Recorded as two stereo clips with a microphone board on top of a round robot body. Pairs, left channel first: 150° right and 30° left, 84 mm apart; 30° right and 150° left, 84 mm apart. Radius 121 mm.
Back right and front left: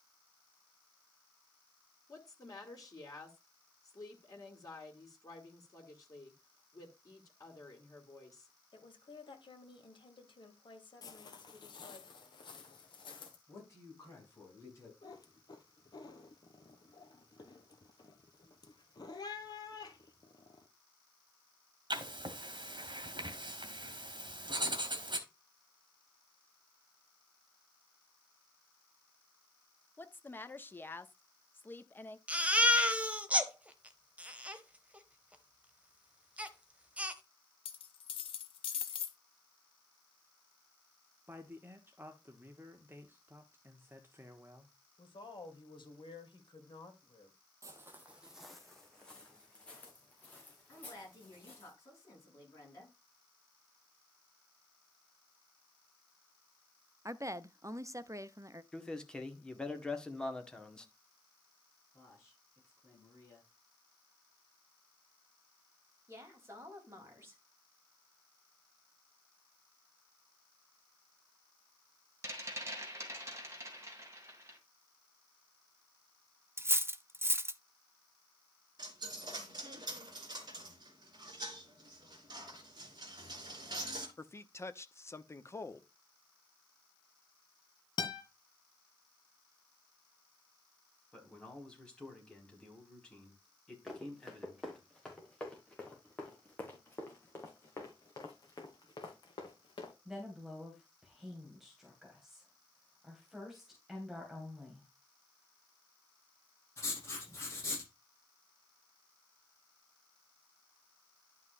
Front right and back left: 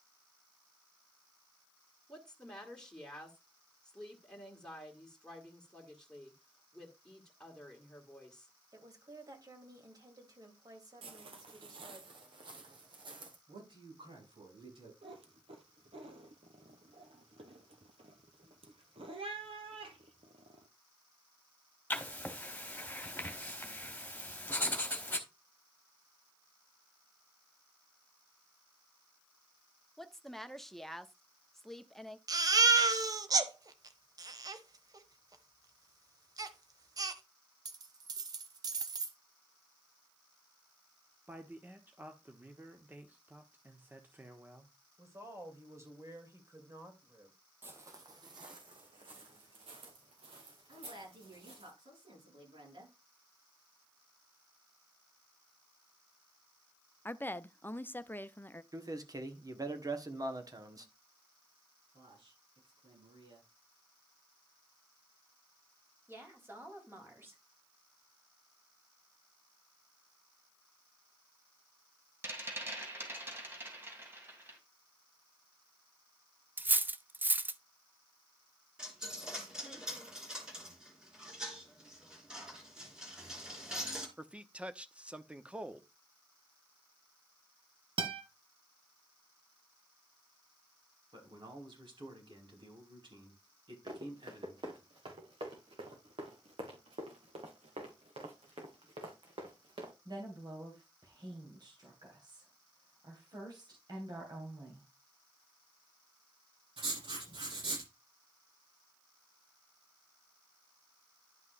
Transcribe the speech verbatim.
"What's the matter?" she asked, sleep and anxiety striving sluggishly with each other in her voice. It was clear that Germany intended to employ submarine Swedish soldiers. "What do you cry for, little..." "What's the matter?" she asked, sleep and anxiety. By the edge of the river they stopped and said farewell. Withal he was aware he could not live. "I'm glad to hear you talk so sensibly, Brenda." "Our bed, only separated from the earth." "Truth is, Kitty, you better dress in monotones." "Gosh," exclaimed Maria. "Yes, all of Mars." Her feet touched something cold. But when all was restored again to the old routine, it became evident. Then a blow of pain struck us, our first and our only.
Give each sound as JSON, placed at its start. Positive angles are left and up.
{"t": 2.1, "sound": "a woman speaking", "azimuth_deg": -110, "distance_m": 2.0}
{"t": 8.7, "sound": "a woman speaking", "azimuth_deg": -165, "distance_m": 2.5}
{"t": 11.0, "sound": "footsteps", "azimuth_deg": 165, "distance_m": 0.8}
{"t": 13.5, "sound": "a man speaking", "azimuth_deg": 155, "distance_m": 7.0}
{"t": 15.0, "sound": "a cat meowing", "azimuth_deg": 165, "distance_m": 1.1}
{"t": 21.9, "sound": "writing", "azimuth_deg": 40, "distance_m": 2.0}
{"t": 24.2, "sound": "a ringtone", "azimuth_deg": 145, "distance_m": 1.2}
{"t": 30.0, "sound": "a woman speaking", "azimuth_deg": -115, "distance_m": 1.1}
{"t": 32.3, "sound": "a baby crying", "azimuth_deg": 105, "distance_m": 1.0}
{"t": 37.6, "sound": "a dropped coin", "azimuth_deg": -165, "distance_m": 0.6}
{"t": 41.3, "sound": "a man speaking", "azimuth_deg": 85, "distance_m": 1.3}
{"t": 45.0, "sound": "a woman speaking", "azimuth_deg": -160, "distance_m": 3.0}
{"t": 47.6, "sound": "footsteps", "azimuth_deg": 85, "distance_m": 1.2}
{"t": 50.7, "sound": "a woman speaking", "azimuth_deg": 155, "distance_m": 7.0}
{"t": 57.0, "sound": "a woman speaking", "azimuth_deg": 20, "distance_m": 0.8}
{"t": 58.7, "sound": "a man speaking", "azimuth_deg": 130, "distance_m": 1.8}
{"t": 61.9, "sound": "a man speaking", "azimuth_deg": 150, "distance_m": 5.5}
{"t": 66.1, "sound": "a woman speaking", "azimuth_deg": 90, "distance_m": 3.5}
{"t": 72.2, "sound": "a rattle", "azimuth_deg": 85, "distance_m": 2.5}
{"t": 76.6, "sound": "cutlery clinking", "azimuth_deg": 85, "distance_m": 0.7}
{"t": 78.8, "sound": "a dropped coin", "azimuth_deg": 70, "distance_m": 2.5}
{"t": 84.2, "sound": "a man speaking", "azimuth_deg": -145, "distance_m": 1.0}
{"t": 88.0, "sound": "a guitar", "azimuth_deg": 175, "distance_m": 1.5}
{"t": 91.1, "sound": "a man speaking", "azimuth_deg": 130, "distance_m": 4.5}
{"t": 93.9, "sound": "running footsteps", "azimuth_deg": 120, "distance_m": 4.0}
{"t": 100.0, "sound": "a woman speaking", "azimuth_deg": 115, "distance_m": 3.0}
{"t": 106.8, "sound": "writing", "azimuth_deg": 150, "distance_m": 7.0}